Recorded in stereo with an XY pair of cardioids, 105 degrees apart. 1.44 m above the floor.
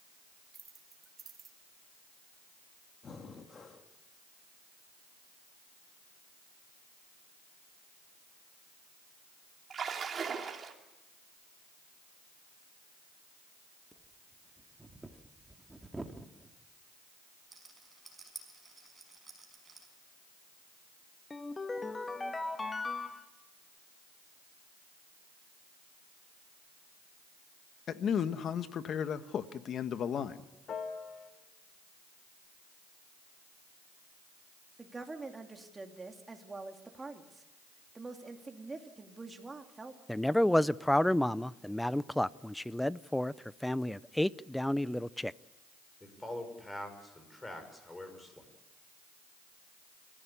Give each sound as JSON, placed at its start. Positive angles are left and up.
{"t": 0.5, "sound": "keys jangling", "azimuth_deg": -40, "distance_m": 2.5}
{"t": 3.0, "sound": "breathing", "azimuth_deg": 40, "distance_m": 2.5}
{"t": 9.7, "sound": "a splash", "azimuth_deg": -40, "distance_m": 2.5}
{"t": 13.9, "sound": "breathing", "azimuth_deg": -10, "distance_m": 1.9}
{"t": 17.5, "sound": "a rattle", "azimuth_deg": -25, "distance_m": 5.0}
{"t": 21.3, "sound": "a ringtone", "azimuth_deg": 20, "distance_m": 1.4}
{"t": 27.9, "sound": "a man speaking", "azimuth_deg": 55, "distance_m": 1.4}
{"t": 30.7, "sound": "a piano", "azimuth_deg": 50, "distance_m": 1.9}
{"t": 34.8, "sound": "a woman speaking", "azimuth_deg": -20, "distance_m": 3.0}
{"t": 40.1, "sound": "a man speaking", "azimuth_deg": 5, "distance_m": 0.5}
{"t": 46.0, "sound": "a man speaking", "azimuth_deg": 15, "distance_m": 6.0}